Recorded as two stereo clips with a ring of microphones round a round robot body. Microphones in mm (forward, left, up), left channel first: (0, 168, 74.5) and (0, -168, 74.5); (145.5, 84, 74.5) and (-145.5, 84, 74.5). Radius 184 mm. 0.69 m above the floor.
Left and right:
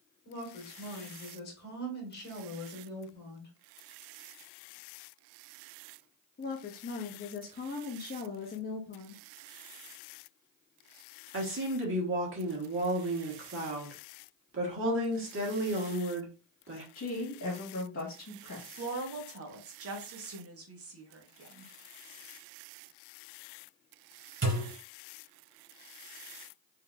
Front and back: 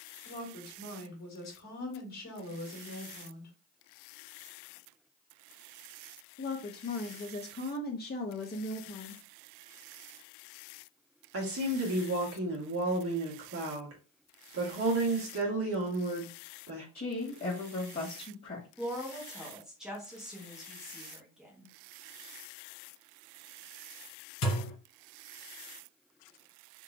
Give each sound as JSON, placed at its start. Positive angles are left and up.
{"t": 0.2, "sound": "a woman speaking", "azimuth_deg": 30, "distance_m": 1.7}
{"t": 6.4, "sound": "a woman speaking", "azimuth_deg": 40, "distance_m": 0.7}
{"t": 11.3, "sound": "a woman speaking", "azimuth_deg": -140, "distance_m": 1.5}
{"t": 16.9, "sound": "a woman speaking", "azimuth_deg": 55, "distance_m": 1.6}
{"t": 18.8, "sound": "a woman speaking", "azimuth_deg": -95, "distance_m": 1.1}
{"t": 24.4, "sound": "a thud", "azimuth_deg": -30, "distance_m": 2.0}